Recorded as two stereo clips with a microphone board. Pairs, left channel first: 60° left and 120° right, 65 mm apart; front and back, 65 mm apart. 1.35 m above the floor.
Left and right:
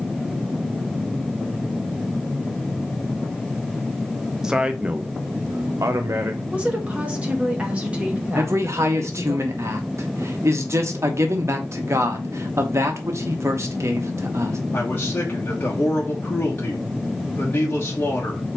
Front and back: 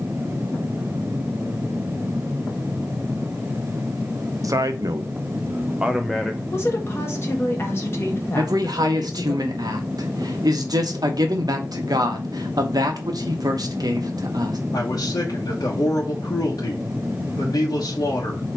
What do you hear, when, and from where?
4.4 s a man speaking: 160° left, 0.8 m; by 6.4 s 80° right, 0.7 m
6.5 s a woman speaking: 50° right, 1.5 m
8.4 s a man speaking: 165° right, 1.1 m
14.7 s a man speaking: straight ahead, 1.1 m